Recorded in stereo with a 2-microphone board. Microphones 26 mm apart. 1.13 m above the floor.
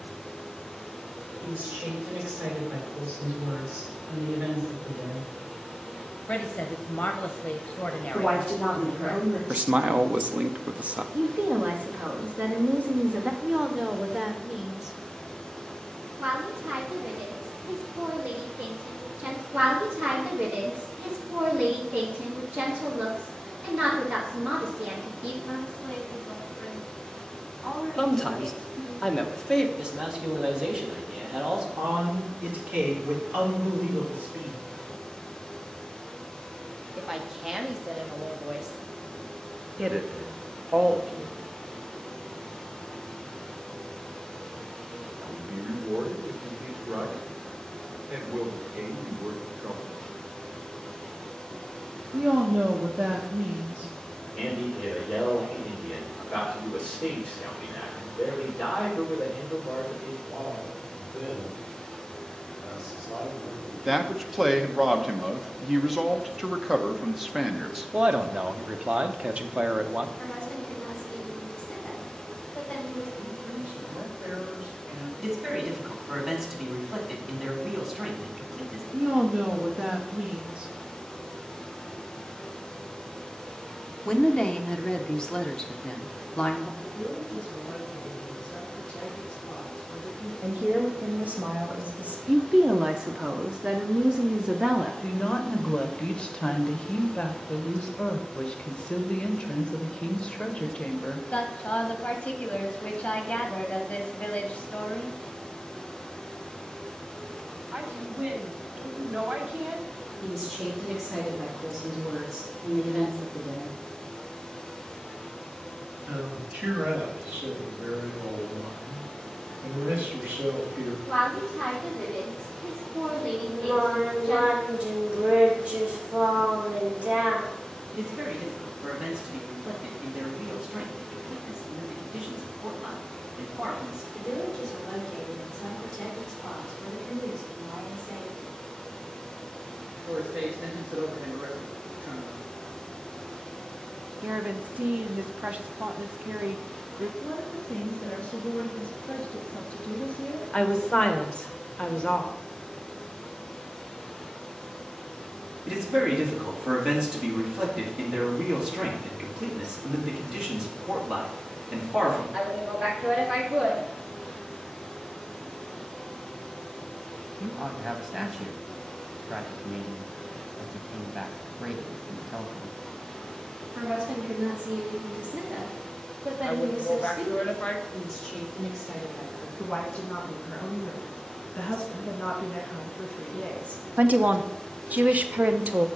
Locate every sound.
1.4 s a woman speaking: 80° right, 3 m
6.3 s a woman speaking: 60° left (ahead or behind), 0.6 m
8.1 s a woman speaking: 40° left (ahead or behind), 3 m
9.5 s a man speaking: 50° right (ahead or behind), 0.6 m
11.1 s a woman speaking: 80° right, 1.4 m
13.4 s a woman speaking: 20° right (ahead or behind), 0.9 m
16.2 s a woman speaking: 60° right (ahead or behind), 1.8 m
19.5 s a woman speaking: 70° right (ahead or behind), 1.7 m
25.4 s a woman speaking: 30° left (ahead or behind), 4 m
28.0 s a man speaking: 15° left (ahead or behind), 0.7 m
29.8 s a man speaking: 25° right (ahead or behind), 1.3 m
31.8 s a man speaking: 70° right (ahead or behind), 2.5 m
37.0 s a woman speaking: 15° right (ahead or behind), 0.8 m
39.8 s a woman speaking: 25° right (ahead or behind), 0.7 m
45.2 s a man speaking: 40° right (ahead or behind), 1.4 m
52.1 s a woman speaking: 60° right (ahead or behind), 0.9 m
54.4 s a man speaking: 40° left (ahead or behind), 4.5 m
60.3 s a man speaking: centre (ahead or behind), 4 m
63.9 s a man speaking: 5° right (ahead or behind), 0.7 m
67.9 s a man speaking: 40° right (ahead or behind), 0.6 m
70.2 s a woman speaking: 25° left (ahead or behind), 3.5 m
73.2 s a man speaking: 75° right (ahead or behind), 2.5 m
75.2 s a man speaking: 25° right (ahead or behind), 1.9 m
78.9 s a woman speaking: 30° right (ahead or behind), 1.2 m
84.0 s a woman speaking: 25° left (ahead or behind), 0.7 m
86.8 s a woman speaking: 25° left (ahead or behind), 3.5 m
90.4 s a woman speaking: 60° right (ahead or behind), 1.5 m
92.3 s a woman speaking: 25° right (ahead or behind), 0.5 m
95.0 s a woman speaking: 35° left (ahead or behind), 1.0 m
101.3 s a woman speaking: 40° left (ahead or behind), 1.5 m
107.7 s a woman speaking: 60° right (ahead or behind), 2 m
110.2 s a woman speaking: centre (ahead or behind), 2 m
116.1 s a man speaking: 75° right (ahead or behind), 2.5 m
121.1 s a woman speaking: centre (ahead or behind), 3 m
123.5 s singing: 40° right (ahead or behind), 1.8 m
127.9 s a man speaking: 25° right (ahead or behind), 1.8 m
134.1 s a woman speaking: 10° left (ahead or behind), 4 m
140.1 s a man speaking: 55° right (ahead or behind), 1.4 m
144.2 s a woman speaking: 50° right (ahead or behind), 0.6 m
147.2 s a woman speaking: 45° left (ahead or behind), 2.0 m
150.5 s a woman speaking: 35° left (ahead or behind), 0.9 m
155.7 s a man speaking: 25° right (ahead or behind), 2.5 m
162.3 s a woman speaking: 35° right (ahead or behind), 2.5 m
167.4 s a man speaking: 10° right (ahead or behind), 1.2 m
173.8 s a woman speaking: 65° right (ahead or behind), 1.6 m
176.4 s a woman speaking: 45° left (ahead or behind), 0.9 m
177.9 s a woman speaking: 10° left (ahead or behind), 3.5 m
179.6 s a woman speaking: 50° left (ahead or behind), 1.5 m
184.0 s a woman speaking: 60° right (ahead or behind), 0.6 m